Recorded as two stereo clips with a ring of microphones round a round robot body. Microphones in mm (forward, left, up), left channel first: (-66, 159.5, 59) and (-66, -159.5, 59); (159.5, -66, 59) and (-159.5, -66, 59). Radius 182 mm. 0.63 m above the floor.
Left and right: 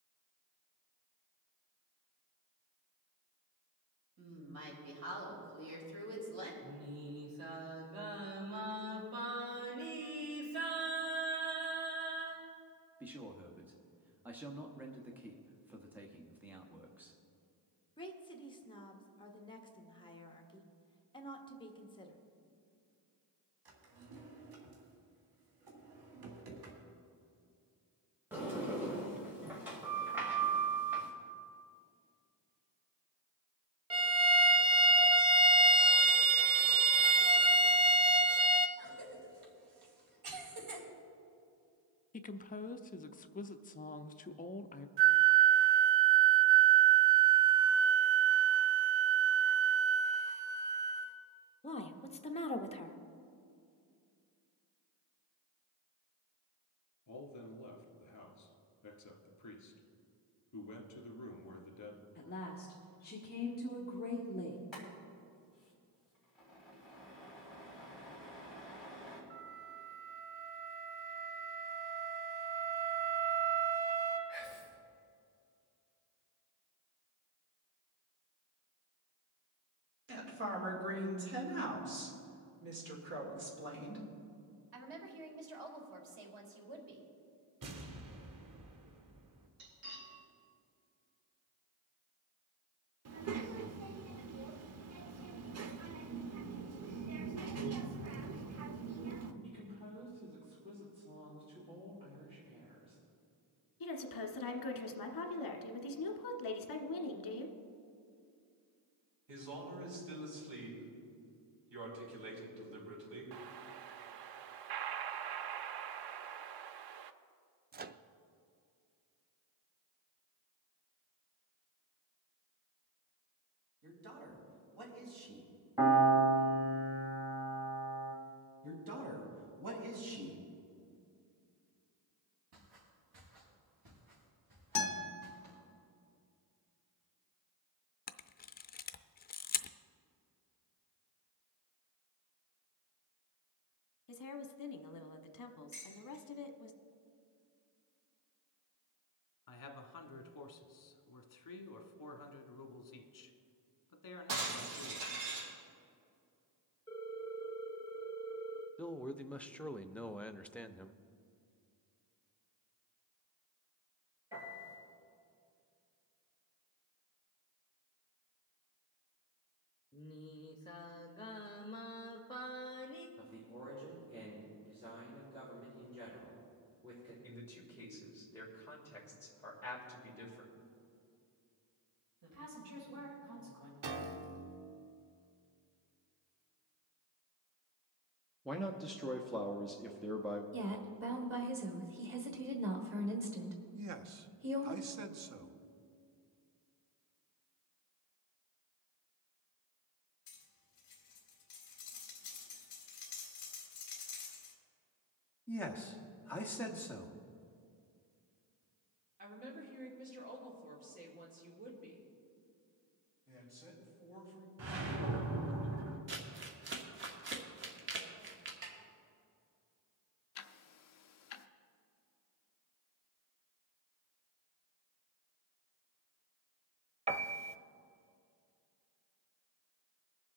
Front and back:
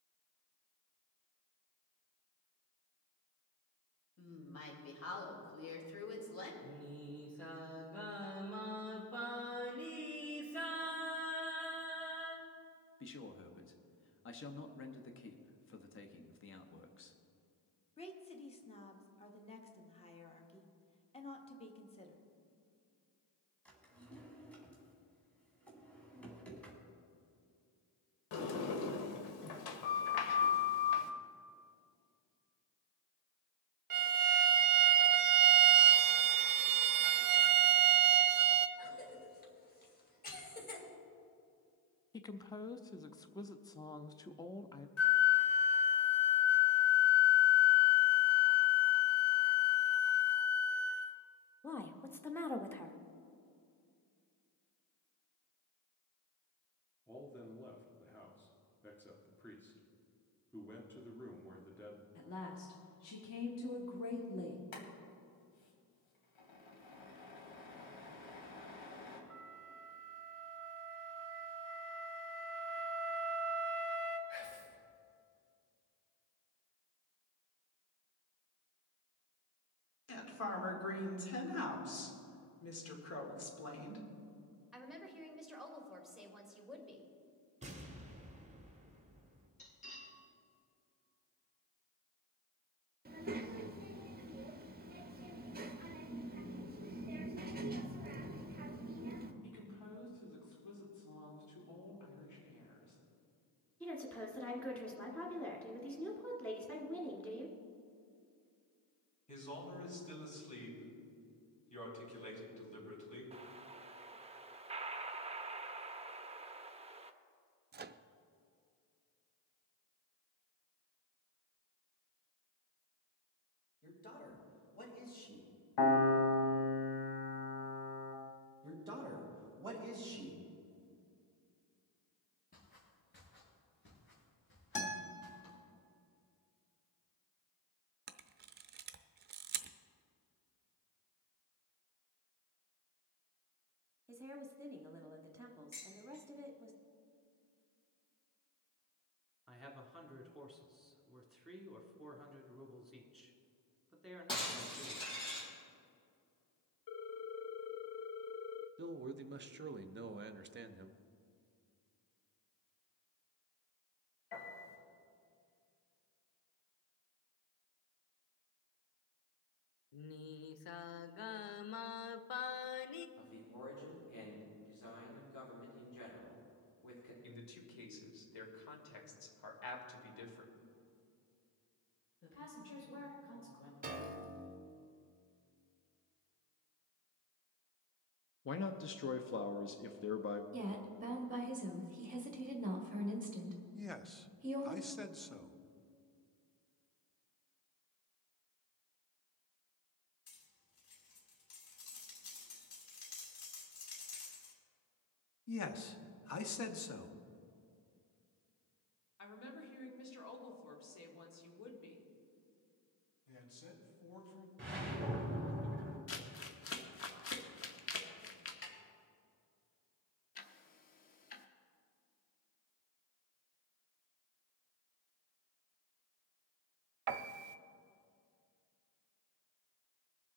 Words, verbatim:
नी सा गा मा पा नी सा. Be sure, Herbert, I shall not render the keep for the taking of the outworks. Great city snobs are the next in the hierarchy, and ought to be considered. He composed his exquisite songs to old I. Why? What's the matter with her? All of them left the house, except the priest, who went to the room where the dead. At last, she came to a great lake. At Farmer Green's hen house, Mister Crow explained. I remember hearing Mister Oglethorpe say once you would be. He composed his exquisite songs to old Irish airs. You don't suppose that I'm going to risk my popularity with these Newport ladies by winning, do you? His Honor is still asleep, he articulated deliberately. Your daughter, what is she? Your daughter, what is she? His hair was thinning a little at the temples, and the rest of it was... I have a hundred horses, worth three or four hundred rubles each, but they are not my food. Dilworthy must surely know I understand him. Ni sa ga ma pa ni. Of the origin and design of government in general. With con- in the two cases, their contexts are apt to be different. The passengers were, consequently. Why not destroy flowers if thereby... Yet, bound by his oath, he hesitated not for an instant. Yes, he only... I said so. Yes, I said so. I remember hearing Mister Oglethorpe say once you would be. They had sent four from...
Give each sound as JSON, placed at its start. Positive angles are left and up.
{"t": 4.2, "sound": "a woman speaking", "azimuth_deg": -45, "distance_m": 3.0}
{"t": 6.6, "sound": "singing", "azimuth_deg": -85, "distance_m": 3.5}
{"t": 13.0, "sound": "a man speaking", "azimuth_deg": -10, "distance_m": 1.0}
{"t": 18.0, "sound": "a woman speaking", "azimuth_deg": 40, "distance_m": 1.1}
{"t": 23.6, "sound": "a drawer", "azimuth_deg": -85, "distance_m": 2.5}
{"t": 28.3, "sound": "a sliding door", "azimuth_deg": -5, "distance_m": 1.3}
{"t": 33.9, "sound": "a violin", "azimuth_deg": -160, "distance_m": 0.6}
{"t": 38.8, "sound": "a cough", "azimuth_deg": -60, "distance_m": 3.5}
{"t": 42.1, "sound": "a woman speaking", "azimuth_deg": 65, "distance_m": 0.6}
{"t": 45.0, "sound": "a flute", "azimuth_deg": -40, "distance_m": 1.5}
{"t": 51.6, "sound": "a woman speaking", "azimuth_deg": 70, "distance_m": 0.8}
{"t": 57.1, "sound": "a man speaking", "azimuth_deg": 85, "distance_m": 1.9}
{"t": 62.1, "sound": "a woman speaking", "azimuth_deg": 30, "distance_m": 1.5}
{"t": 64.7, "sound": "boiling", "azimuth_deg": 0, "distance_m": 3.0}
{"t": 69.3, "sound": "a flute", "azimuth_deg": -130, "distance_m": 1.8}
{"t": 74.3, "sound": "whispering", "azimuth_deg": 0, "distance_m": 4.5}
{"t": 80.1, "sound": "a woman speaking", "azimuth_deg": -35, "distance_m": 2.5}
{"t": 84.7, "sound": "a woman speaking", "azimuth_deg": -90, "distance_m": 2.5}
{"t": 87.6, "sound": "an explosion", "azimuth_deg": -110, "distance_m": 1.9}
{"t": 89.6, "sound": "cutlery clinking", "azimuth_deg": -70, "distance_m": 4.5}
{"t": 93.0, "sound": "a child speaking", "azimuth_deg": -120, "distance_m": 1.2}
{"t": 99.4, "sound": "a woman speaking", "azimuth_deg": -20, "distance_m": 2.5}
{"t": 103.8, "sound": "a woman speaking", "azimuth_deg": 85, "distance_m": 1.5}
{"t": 109.3, "sound": "a man speaking", "azimuth_deg": -65, "distance_m": 5.0}
{"t": 113.3, "sound": "an explosion", "azimuth_deg": -105, "distance_m": 0.7}
{"t": 117.7, "sound": "a microwave", "azimuth_deg": -135, "distance_m": 0.5}
{"t": 123.8, "sound": "a man speaking", "azimuth_deg": -60, "distance_m": 3.5}
{"t": 125.8, "sound": "a piano", "azimuth_deg": -10, "distance_m": 1.9}
{"t": 128.6, "sound": "a man speaking", "azimuth_deg": -100, "distance_m": 4.0}
{"t": 132.5, "sound": "footsteps", "azimuth_deg": -65, "distance_m": 4.0}
{"t": 134.8, "sound": "a guitar", "azimuth_deg": 65, "distance_m": 2.5}
{"t": 138.1, "sound": "a camera shutter", "azimuth_deg": 140, "distance_m": 0.5}
{"t": 144.1, "sound": "a woman speaking", "azimuth_deg": 100, "distance_m": 1.0}
{"t": 145.7, "sound": "dishes clattering", "azimuth_deg": -35, "distance_m": 4.5}
{"t": 149.5, "sound": "a man speaking", "azimuth_deg": 90, "distance_m": 1.3}
{"t": 154.3, "sound": "breaking glass", "azimuth_deg": -75, "distance_m": 5.0}
{"t": 156.9, "sound": "a ringtone", "azimuth_deg": 10, "distance_m": 1.0}
{"t": 158.8, "sound": "a man speaking", "azimuth_deg": 175, "distance_m": 0.6}
{"t": 164.3, "sound": "a piano", "azimuth_deg": -10, "distance_m": 4.0}
{"t": 169.9, "sound": "singing", "azimuth_deg": 10, "distance_m": 0.5}
{"t": 173.2, "sound": "a man speaking", "azimuth_deg": -15, "distance_m": 2.5}
{"t": 177.2, "sound": "a man speaking", "azimuth_deg": 5, "distance_m": 2.5}
{"t": 182.2, "sound": "a woman speaking", "azimuth_deg": -50, "distance_m": 2.5}
{"t": 183.8, "sound": "a piano", "azimuth_deg": -115, "distance_m": 1.2}
{"t": 188.4, "sound": "a man speaking", "azimuth_deg": 0, "distance_m": 0.7}
{"t": 190.5, "sound": "a woman speaking", "azimuth_deg": -125, "distance_m": 1.5}
{"t": 193.7, "sound": "a man speaking", "azimuth_deg": -90, "distance_m": 0.9}
{"t": 200.3, "sound": "cutlery clinking", "azimuth_deg": 50, "distance_m": 2.5}
{"t": 205.5, "sound": "a man speaking", "azimuth_deg": 5, "distance_m": 1.1}
{"t": 209.2, "sound": "a woman speaking", "azimuth_deg": -25, "distance_m": 2.0}
{"t": 213.3, "sound": "a man speaking", "azimuth_deg": -10, "distance_m": 3.5}
{"t": 214.6, "sound": "a whoosh", "azimuth_deg": -125, "distance_m": 3.0}
{"t": 216.1, "sound": "crumpling", "azimuth_deg": -40, "distance_m": 1.5}
{"t": 218.6, "sound": "a snare drum", "azimuth_deg": -55, "distance_m": 2.5}
{"t": 220.3, "sound": "ticking", "azimuth_deg": 60, "distance_m": 0.6}
{"t": 227.1, "sound": "a piano", "azimuth_deg": -160, "distance_m": 0.7}